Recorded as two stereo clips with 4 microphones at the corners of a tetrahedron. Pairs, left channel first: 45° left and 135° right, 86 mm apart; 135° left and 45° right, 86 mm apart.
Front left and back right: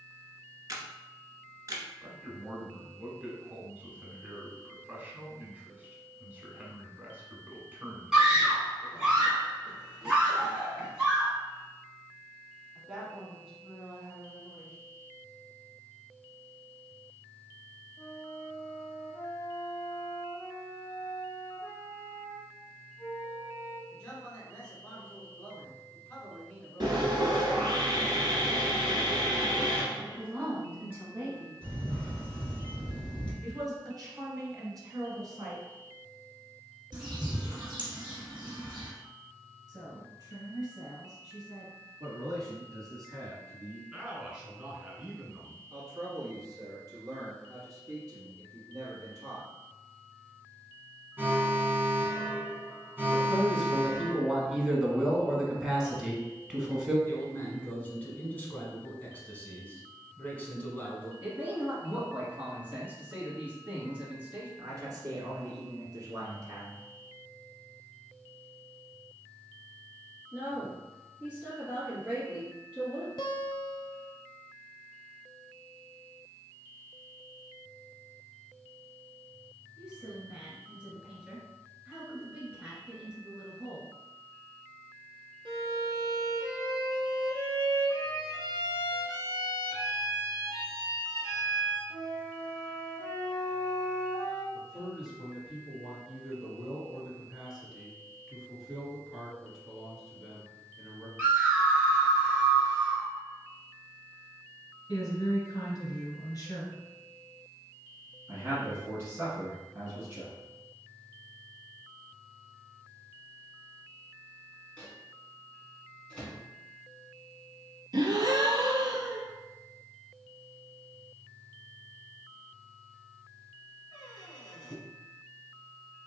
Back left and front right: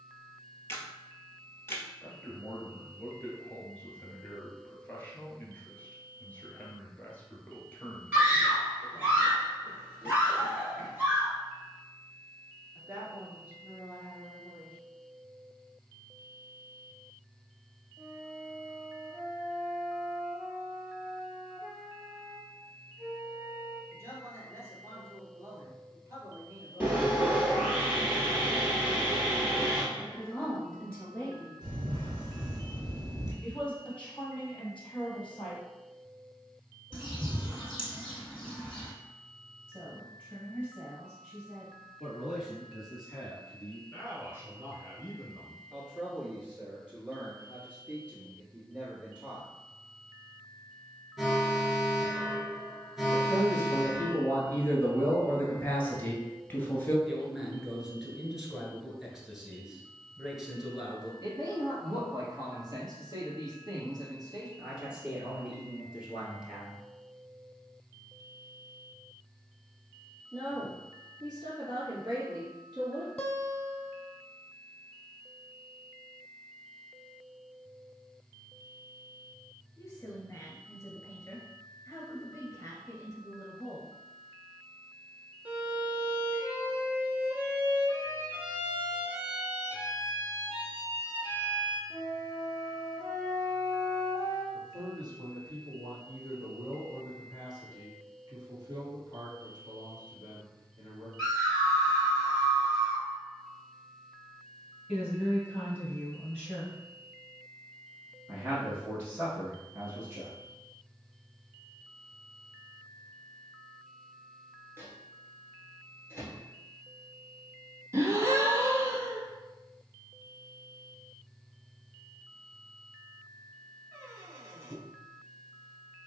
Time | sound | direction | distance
0.7 | a camera shutter | 170° right | 0.7 m
2.0 | a man speaking | straight behind | 1.2 m
8.1 | a scream | 65° right | 1.6 m
12.8 | a woman speaking | 55° right | 1.1 m
18.0 | a flute | 5° left | 0.6 m
23.9 | a man speaking | 20° right | 1.7 m
26.8 | sawing | 115° right | 1.4 m
29.9 | a woman speaking | 170° right | 1.2 m
31.6 | a camera shutter | 30° right | 1.5 m
33.4 | a woman speaking | 155° right | 1.5 m
36.9 | a bird | 120° right | 1.8 m
39.7 | a woman speaking | 10° left | 1.8 m
42.0 | a man speaking | 130° right | 1.9 m
43.9 | a man speaking | 165° left | 1.8 m
45.7 | a man speaking | 115° right | 1.3 m
51.2 | an alarm | 125° right | 0.7 m
53.1 | a man speaking | 155° left | 1.2 m
57.0 | a man speaking | 30° left | 1.1 m
61.2 | a man speaking | 70° right | 1.6 m
64.6 | a man speaking | 120° right | 1.4 m
70.3 | a woman speaking | 50° right | 2.0 m
73.2 | a guitar | 60° left | 0.6 m
79.8 | a woman speaking | 160° left | 1.7 m
85.5 | a violin | 115° right | 1.1 m
91.9 | a flute | 110° left | 1.0 m
94.5 | a man speaking | 50° right | 2.0 m
101.2 | a scream | 160° right | 1.5 m
104.9 | a woman speaking | 20° left | 1.7 m
108.3 | a man speaking | 90° right | 1.4 m
114.8 | a microwave | 20° right | 1.5 m
117.9 | a gasp | 100° right | 0.6 m
123.9 | a squeak | 10° left | 1.3 m